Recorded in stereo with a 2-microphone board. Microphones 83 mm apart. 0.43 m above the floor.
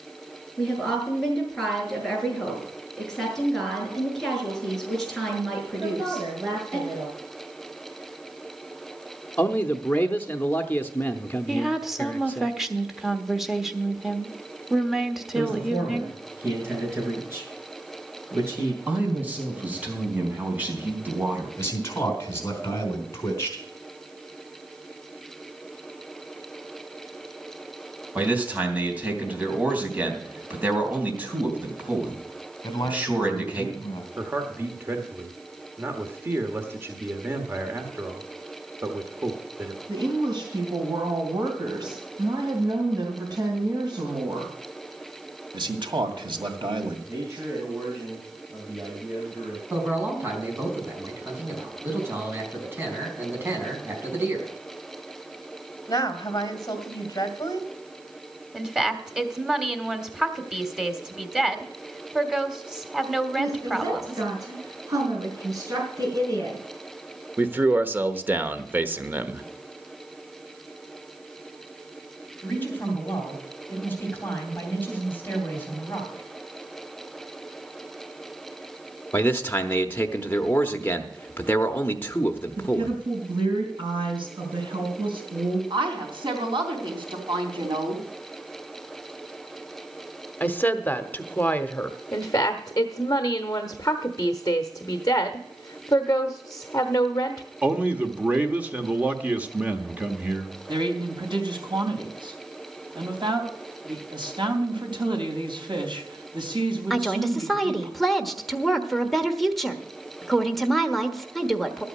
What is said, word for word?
We have often been deprived of every hope, except in God and the casualties which time might produce. Her father laughed a little. Only the bravest and the luckiest men come here. He had some affectionate conversation with him, remained till evening. He intended to reach, which he... I myself was telling him how he should heat the water. As he talked, his left eyelid twitched. By this time they had taken to their oars again, but there were only two of them pulling. And my sure indicate... Her heart beat dreadfully, not with fear lest it should be a vampire after all, but with hope that it... The English people were all workers, and I had known them for ten years or more. As he talked, his left eyelid... Nature and origin of the idea of drift. So for a long time they both of them went hunting about. Little John after the tanner, and the tanner after the deer. Now, have I insulted you dreadfully? In fact, it's money in one's pocket these days to be dead, for ghosts have no rent problems. Homer would construct the Iliad. We threw ourselves down, facing them. To reach it from below, it must be climbed by niches and stairways in the rock. By this time they had taken to their oars again, but there were only two of them pulling. The pitiful, bleary eyes of the helpless old... I have several other things to find, you know. I said that to quiet her. In fact, it's money in one's pocket these days to be dead, for ghosts have no rent. Only the bravest and the luckiest men come here. They're eaten in prodigious quantities, and without the astounding fertility of these fish, the seas would... I joined a society, pledged to work for a better future. According to my lights, I do what...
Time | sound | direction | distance
0.6 | a woman speaking | 5° left (ahead or behind) | 6 m
5.8 | a woman speaking | 45° right (ahead or behind) | 8.5 m
9.4 | a man speaking | 20° left (ahead or behind) | 0.7 m
11.5 | a woman speaking | 5° right (ahead or behind) | 1.1 m
15.3 | a man speaking | 30° right (ahead or behind) | 6 m
18.9 | a man speaking | 20° right (ahead or behind) | 4.5 m
21.6 | a man speaking | 30° left (ahead or behind) | 4 m
28.1 | a man speaking | 20° right (ahead or behind) | 3 m
32.6 | a man speaking | 45° left (ahead or behind) | 3 m
34.2 | a man speaking | 30° right (ahead or behind) | 1.5 m
39.9 | a woman speaking | 55° right (ahead or behind) | 3 m
45.5 | a man speaking | 70° right (ahead or behind) | 2.5 m
47.1 | a man speaking | 30° right (ahead or behind) | 3.5 m
49.7 | a man speaking | 30° right (ahead or behind) | 4.5 m
55.9 | a woman speaking | 45° left (ahead or behind) | 2.5 m
58.5 | a woman speaking | 5° right (ahead or behind) | 1.5 m
63.4 | a woman speaking | 45° right (ahead or behind) | 6 m
67.4 | a man speaking | 25° right (ahead or behind) | 0.9 m
72.4 | a man speaking | 25° left (ahead or behind) | 3 m
79.1 | a man speaking | 25° left (ahead or behind) | 0.9 m
82.6 | a woman speaking | 75° right (ahead or behind) | 4.5 m
85.7 | a woman speaking | 75° right (ahead or behind) | 3.5 m
90.4 | a woman speaking | 20° left (ahead or behind) | 0.9 m
92.1 | a woman speaking | 40° left (ahead or behind) | 1.0 m
97.6 | a man speaking | 20° right (ahead or behind) | 1.1 m
100.7 | a man speaking | 65° right (ahead or behind) | 3.5 m
106.9 | a woman speaking | centre (ahead or behind) | 1.3 m